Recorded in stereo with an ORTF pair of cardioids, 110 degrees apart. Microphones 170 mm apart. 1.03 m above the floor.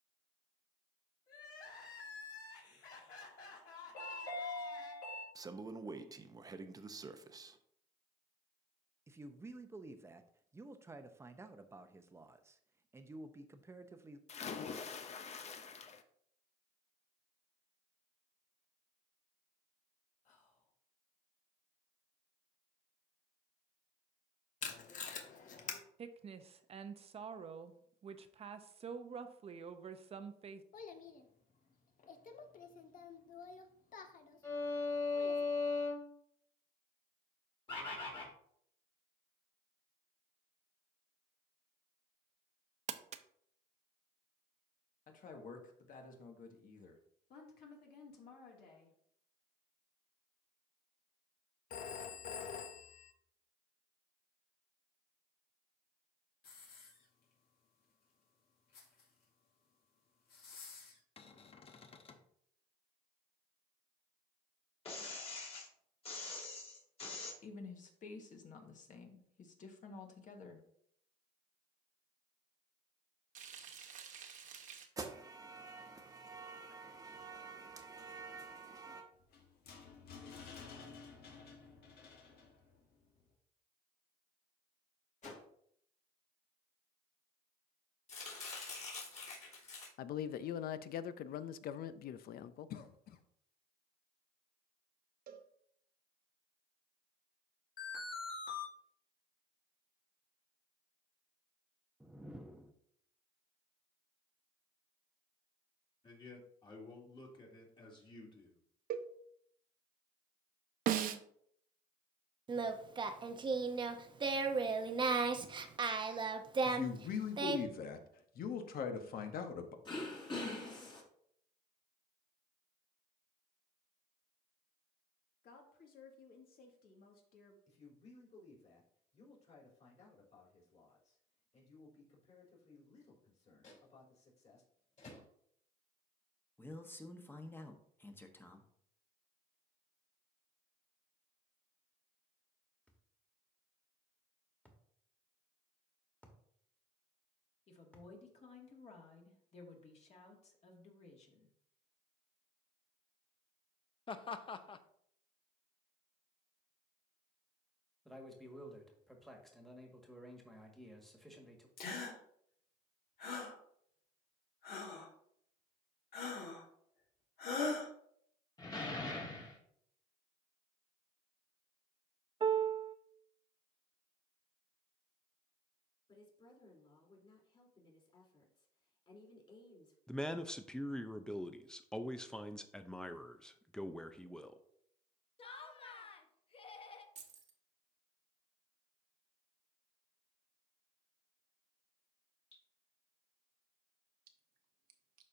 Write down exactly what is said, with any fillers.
Assemble an away team. We're heading to the surface. If you really believe that, you will try to find out about his laws, and you will be comparatively... Sickness and sorrow, which pass so roughly over some faith... Hola, miren. Estamos presentando a los pájaros. I try work, but that is no good either. Lent cometh again tomorrow day. Even his face is not the same. He's different altogether. I believe that you and I together could run this government beautifully, Uncle. And yet, I won't look at it as you do. Mocha and Chino, they're really nice. I love them. If you really they... believe that, you will try to find out about... God preserve you in safety, most dear... If you really believe that, you will try to find out about his laws, and you will be comparatively little concerned about the success... We'll soon find out, answered Tom. If a boy declined to ride, there would be shouts of derision. But I was bewildered, perplexed, and unable to arrange my ideas sufficiently to... But his brother-in-law would not help him in his efforts, and even Ames... The man of superior abilities always finds admirers, go where he will.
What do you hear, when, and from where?
1.3 s crying: 55° left, 4.5 m
3.9 s a chime: 65° left, 5 m
5.3 s a man speaking: 20° right, 0.8 m
9.1 s a man speaking: 15° right, 0.8 m
14.3 s a splash: 40° left, 0.7 m
20.2 s whispering: 50° left, 3 m
24.6 s tape being pulled: 50° left, 1.1 m
26.0 s a woman speaking: 35° right, 0.7 m
30.7 s a child speaking: 55° left, 1.3 m
34.4 s a violin: 20° left, 2.5 m
37.7 s a bird: 30° left, 2.5 m
42.9 s crumpling: 45° right, 0.6 m
45.1 s a man speaking: 55° left, 1.6 m
47.3 s a woman speaking: 70° left, 2.5 m
51.7 s a phone ringing: 55° left, 0.8 m
56.4 s a hiss: 70° left, 2 m
61.2 s a cupboard door: 35° left, 0.8 m
64.8 s breaking glass: 35° left, 2.5 m
67.4 s a woman speaking: 50° left, 1.5 m
73.3 s frying: 50° right, 1.1 m
75.0 s an alarm: 20° right, 1.1 m
79.1 s a rattle: 70° left, 1.5 m
85.2 s a whoosh: 45° left, 2 m
88.1 s chopping: 40° left, 3.5 m
90.0 s a man speaking: 65° left, 0.6 m
92.7 s a cough: 65° left, 0.6 m
95.3 s a cowbell: 60° right, 1.0 m
97.8 s an alarm: 60° left, 2.5 m
102.0 s a whoosh: 5° right, 0.7 m
106.0 s a man speaking: 30° left, 2 m
108.9 s a cowbell: 60° right, 0.6 m
110.9 s a snare drum: 60° right, 0.6 m
112.5 s singing: 30° right, 0.8 m
116.7 s a man speaking: 60° left, 1.1 m
119.8 s throat clearing: 30° left, 2.0 m
125.4 s a woman speaking: 65° left, 2.0 m
127.7 s a man speaking: 40° left, 3.5 m
133.6 s a microwave: 45° left, 3.5 m
136.6 s a man speaking: 10° left, 1.2 m
142.9 s a thud: 10° left, 1.5 m
147.7 s a woman speaking: 40° left, 2 m
154.1 s laughter: 30° left, 0.7 m
158.1 s a man speaking: straight ahead, 1.7 m
161.8 s a gasp: 65° left, 2.5 m
168.6 s a door slam: 25° left, 1.4 m
172.4 s a piano: 30° right, 0.6 m
176.1 s a woman speaking: 30° left, 3.5 m
180.1 s a man speaking: 5° left, 0.5 m
185.4 s laughter: 35° left, 1.1 m
187.2 s keys jangling: 45° right, 1.2 m
192.5 s dripping: 45° left, 2.5 m
194.3 s a splash: 65° right, 0.9 m